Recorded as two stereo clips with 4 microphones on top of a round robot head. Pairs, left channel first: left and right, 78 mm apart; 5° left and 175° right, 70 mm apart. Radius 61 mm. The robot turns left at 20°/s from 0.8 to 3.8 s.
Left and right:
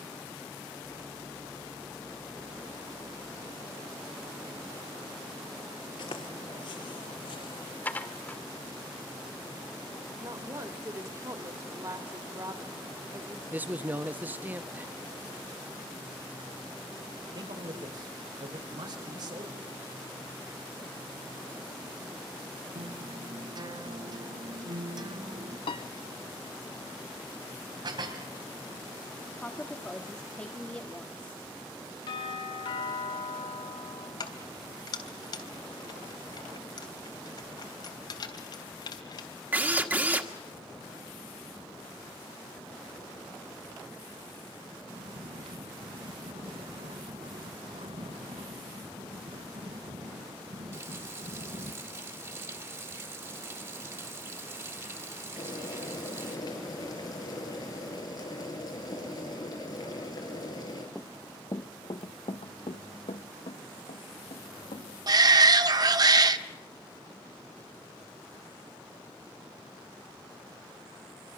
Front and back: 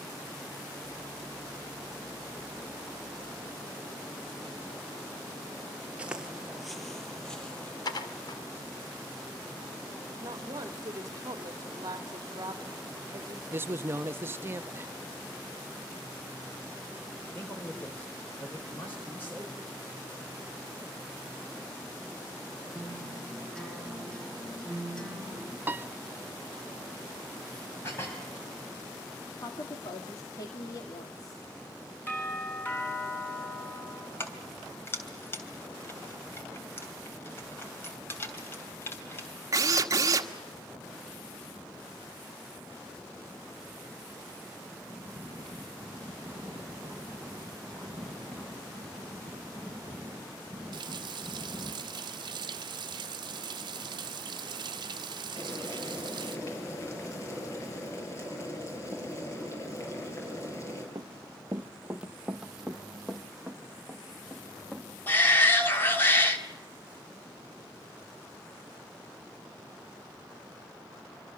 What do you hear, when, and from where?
6.0 s footsteps: 115° left, 0.9 m; by 7.8 s 75° left, 1.5 m
7.8 s dishes clattering: 20° left, 1.6 m
10.2 s a woman speaking: 140° right, 1.7 m
13.5 s a man speaking: 145° right, 0.7 m
17.4 s a man speaking: 65° right, 4 m
22.8 s a guitar: 75° right, 1.4 m
25.7 s a piano: 120° left, 0.7 m
27.8 s dishes clattering: 60° right, 3.5 m
29.4 s a woman speaking: 15° left, 1.9 m
32.1 s a doorbell: 65° left, 9 m
34.2 s keys jangling: 60° left, 3 m
39.5 s a drill: 155° right, 1.4 m
44.8 s snoring: 90° right, 2.5 m
50.7 s a running tap: 155° right, 1.2 m
55.4 s boiling: 50° left, 7 m
61.0 s running footsteps: 170° left, 0.9 m; by 65.0 s 85° left, 3 m
65.1 s a shout: 60° right, 1.9 m